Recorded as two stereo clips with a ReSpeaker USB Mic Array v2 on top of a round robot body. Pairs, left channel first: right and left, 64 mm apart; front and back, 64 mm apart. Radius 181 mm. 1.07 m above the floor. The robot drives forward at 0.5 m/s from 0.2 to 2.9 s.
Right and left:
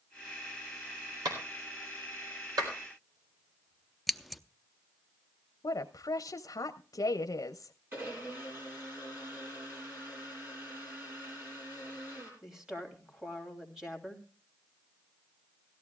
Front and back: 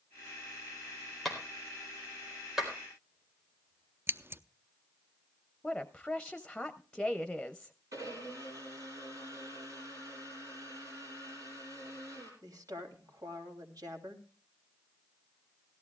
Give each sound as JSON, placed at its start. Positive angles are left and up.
{"t": 1.2, "sound": "a clap", "azimuth_deg": 90, "distance_m": 4.0}
{"t": 4.1, "sound": "scissors", "azimuth_deg": 180, "distance_m": 0.7}
{"t": 5.6, "sound": "a woman speaking", "azimuth_deg": -80, "distance_m": 0.6}
{"t": 7.9, "sound": "a blender", "azimuth_deg": 145, "distance_m": 5.0}
{"t": 12.4, "sound": "a woman speaking", "azimuth_deg": 170, "distance_m": 3.0}